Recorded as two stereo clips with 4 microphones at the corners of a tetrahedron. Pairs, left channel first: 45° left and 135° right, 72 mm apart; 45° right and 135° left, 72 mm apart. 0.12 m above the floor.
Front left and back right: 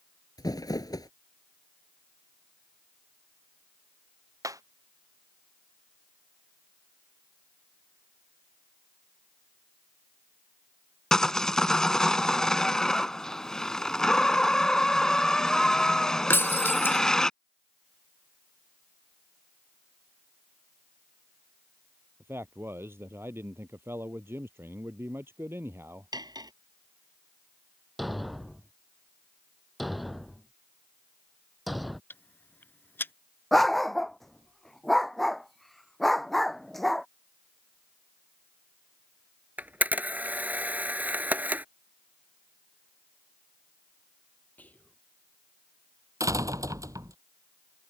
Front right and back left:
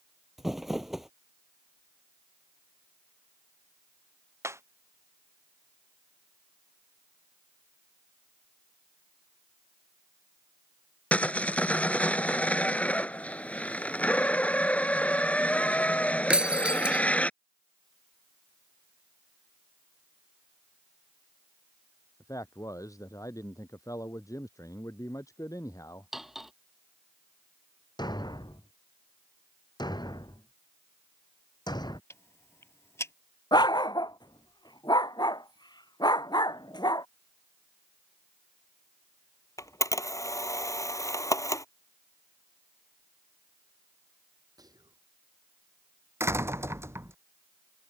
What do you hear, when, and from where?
0.4 s crumpling: 50° left
4.4 s breaking glass: 175° right
11.1 s sawing: 20° right
16.3 s breaking glass: 75° left
22.2 s a man speaking: 80° right
26.1 s cutlery clinking: 140° right
28.0 s a thud: 45° right
32.1 s ticking: 10° right
33.5 s a dog barking: 40° right
39.6 s a camera shutter: 70° right
44.6 s whispering: 115° left
46.2 s a door slam: 175° right